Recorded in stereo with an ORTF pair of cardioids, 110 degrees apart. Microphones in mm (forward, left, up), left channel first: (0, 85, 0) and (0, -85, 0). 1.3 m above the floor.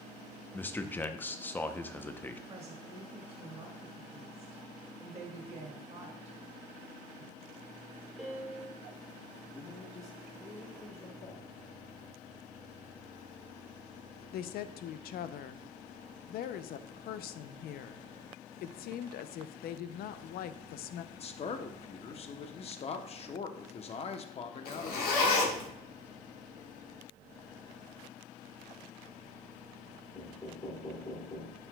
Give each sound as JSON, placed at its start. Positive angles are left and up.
{"t": 0.5, "sound": "a man speaking", "azimuth_deg": 10, "distance_m": 0.6}
{"t": 2.5, "sound": "a woman speaking", "azimuth_deg": -40, "distance_m": 1.7}
{"t": 8.2, "sound": "a piano", "azimuth_deg": -5, "distance_m": 2.0}
{"t": 9.5, "sound": "a man speaking", "azimuth_deg": 30, "distance_m": 2.5}
{"t": 14.3, "sound": "a woman speaking", "azimuth_deg": 65, "distance_m": 0.5}
{"t": 21.1, "sound": "a man speaking", "azimuth_deg": 40, "distance_m": 0.8}
{"t": 24.6, "sound": "a zipper", "azimuth_deg": 65, "distance_m": 1.8}
{"t": 30.1, "sound": "knocking", "azimuth_deg": 25, "distance_m": 3.0}